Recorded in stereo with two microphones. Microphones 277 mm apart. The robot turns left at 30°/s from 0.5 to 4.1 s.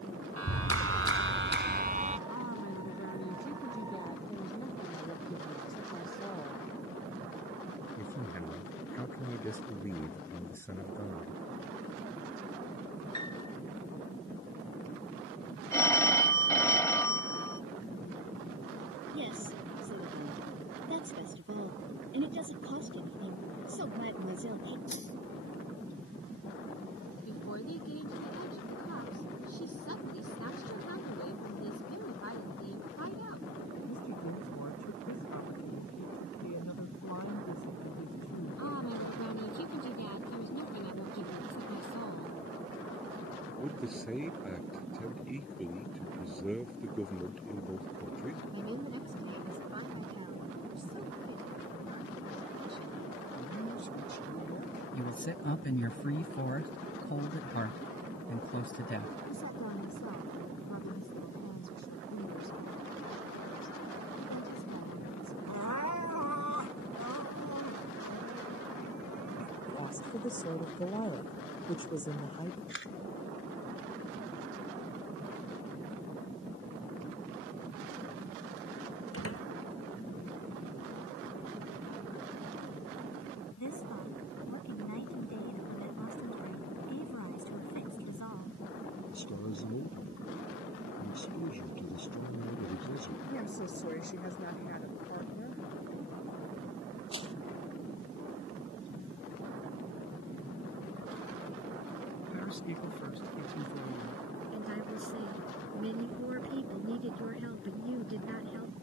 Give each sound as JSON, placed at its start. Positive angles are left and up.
{"t": 0.4, "sound": "a clap", "azimuth_deg": -100}
{"t": 2.3, "sound": "a woman speaking", "azimuth_deg": 70}
{"t": 8.0, "sound": "a man speaking", "side_deg": 10}
{"t": 13.1, "sound": "a piano", "side_deg": 75}
{"t": 15.7, "sound": "a phone ringing", "side_deg": 10}
{"t": 19.1, "sound": "a woman speaking", "side_deg": -45}
{"t": 24.9, "sound": "crushing", "side_deg": 25}
{"t": 27.2, "sound": "a woman speaking", "side_deg": 55}
{"t": 33.9, "sound": "a woman speaking", "side_deg": 85}
{"t": 38.6, "sound": "a woman speaking", "side_deg": 65}
{"t": 43.6, "sound": "a man speaking", "side_deg": 0}
{"t": 48.5, "sound": "a woman speaking", "side_deg": -15}
{"t": 53.3, "sound": "a man speaking", "side_deg": 40}
{"t": 54.9, "sound": "a man speaking", "side_deg": 40}
{"t": 59.3, "sound": "a woman speaking", "side_deg": 75}
{"t": 65.5, "sound": "crying", "side_deg": 85}
{"t": 69.7, "sound": "a woman speaking", "side_deg": 20}
{"t": 72.7, "sound": "a camera shutter", "side_deg": 45}
{"t": 79.1, "sound": "a door slam", "side_deg": 55}
{"t": 83.6, "sound": "a woman speaking", "side_deg": 85}
{"t": 89.1, "sound": "a man speaking", "side_deg": 80}
{"t": 93.3, "sound": "a woman speaking", "side_deg": 40}
{"t": 97.1, "sound": "crushing", "side_deg": -20}
{"t": 102.3, "sound": "a man speaking", "side_deg": 50}
{"t": 104.5, "sound": "a woman speaking", "side_deg": -50}